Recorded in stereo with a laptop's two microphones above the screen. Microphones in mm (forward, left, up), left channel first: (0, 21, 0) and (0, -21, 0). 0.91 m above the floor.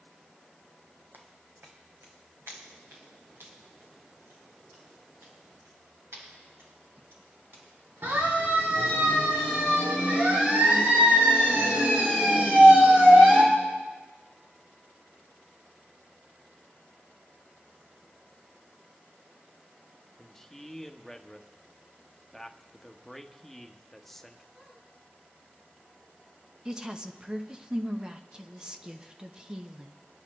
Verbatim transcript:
He and Redriff back with a great key that's sent. It has a perfectly miraculous gift of healing.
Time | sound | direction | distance
1.1 | footsteps | 50° right (ahead or behind) | 1.8 m
8.0 | a siren | 60° right (ahead or behind) | 2.5 m
20.2 | a man speaking | 5° left (ahead or behind) | 1.1 m
24.5 | a squeak | 45° right (ahead or behind) | 6 m
26.6 | a woman speaking | 20° right (ahead or behind) | 0.9 m